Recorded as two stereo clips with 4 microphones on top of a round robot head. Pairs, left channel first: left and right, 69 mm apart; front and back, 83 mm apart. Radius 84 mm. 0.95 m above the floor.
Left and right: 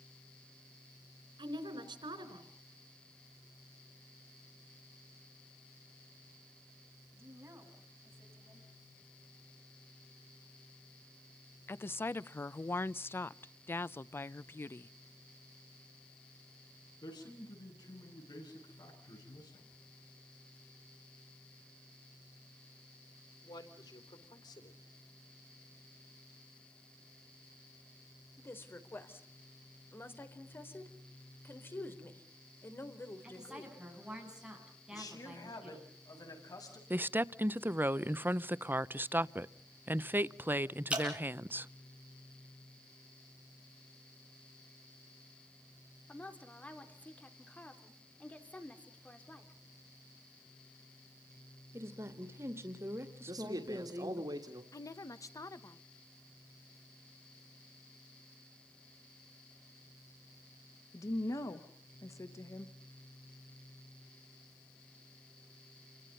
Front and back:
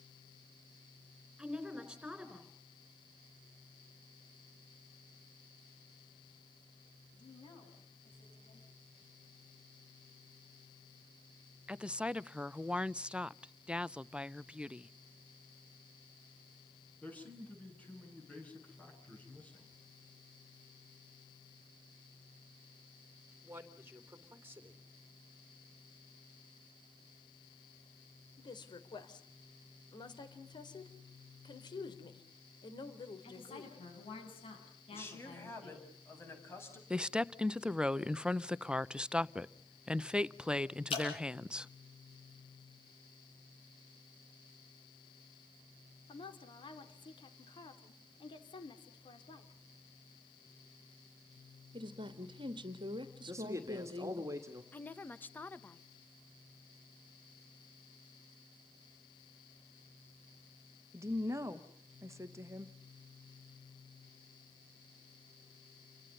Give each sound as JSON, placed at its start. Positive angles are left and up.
{"t": 1.4, "sound": "a woman speaking", "azimuth_deg": -95, "distance_m": 4.0}
{"t": 7.1, "sound": "a woman speaking", "azimuth_deg": -35, "distance_m": 10.0}
{"t": 11.7, "sound": "a woman speaking", "azimuth_deg": 110, "distance_m": 0.6}
{"t": 17.0, "sound": "a man speaking", "azimuth_deg": 75, "distance_m": 9.0}
{"t": 23.4, "sound": "a man speaking", "azimuth_deg": 115, "distance_m": 4.0}
{"t": 28.4, "sound": "a woman speaking", "azimuth_deg": 30, "distance_m": 3.5}
{"t": 33.2, "sound": "a woman speaking", "azimuth_deg": -10, "distance_m": 8.5}
{"t": 34.9, "sound": "a woman speaking", "azimuth_deg": 60, "distance_m": 7.5}
{"t": 36.9, "sound": "a woman speaking", "azimuth_deg": -110, "distance_m": 0.7}
{"t": 40.9, "sound": "dripping", "azimuth_deg": -15, "distance_m": 6.5}
{"t": 46.1, "sound": "a woman speaking", "azimuth_deg": 20, "distance_m": 3.5}
{"t": 51.7, "sound": "a woman speaking", "azimuth_deg": -150, "distance_m": 1.4}
{"t": 53.3, "sound": "a man speaking", "azimuth_deg": -120, "distance_m": 1.6}
{"t": 54.7, "sound": "a woman speaking", "azimuth_deg": 65, "distance_m": 1.4}
{"t": 60.9, "sound": "a woman speaking", "azimuth_deg": 130, "distance_m": 1.5}